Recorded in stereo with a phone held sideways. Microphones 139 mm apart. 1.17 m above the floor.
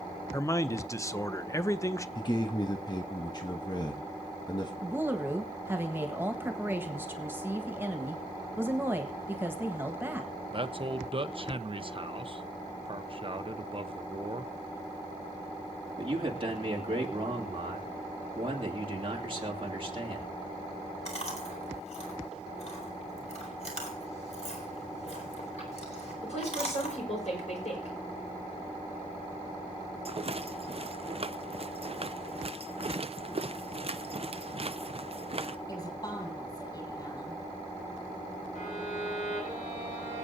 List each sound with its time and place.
0.3 s a man speaking: 20° left (ahead or behind), 0.6 m
2.1 s a man speaking: 30° left (ahead or behind), 1.1 m
4.8 s a woman speaking: 15° right (ahead or behind), 1.5 m
10.5 s a man speaking: 40° right (ahead or behind), 0.7 m
16.0 s a man speaking: 40° right (ahead or behind), 2.5 m
21.1 s chewing: 55° left (ahead or behind), 4 m
26.2 s a woman speaking: 55° left (ahead or behind), 5 m
30.1 s a rattle: 45° right (ahead or behind), 0.5 m
35.7 s a woman speaking: 30° left (ahead or behind), 7 m
38.5 s a violin: 75° left (ahead or behind), 8.5 m